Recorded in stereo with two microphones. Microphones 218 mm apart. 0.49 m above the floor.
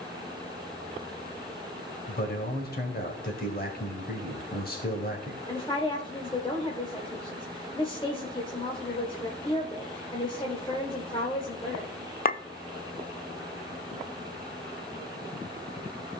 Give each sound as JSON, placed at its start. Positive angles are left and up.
{"t": 2.1, "sound": "a man speaking", "side_deg": 45, "distance_m": 2.5}
{"t": 5.5, "sound": "a woman speaking", "side_deg": 20, "distance_m": 1.3}
{"t": 12.2, "sound": "a clink", "side_deg": 45, "distance_m": 0.6}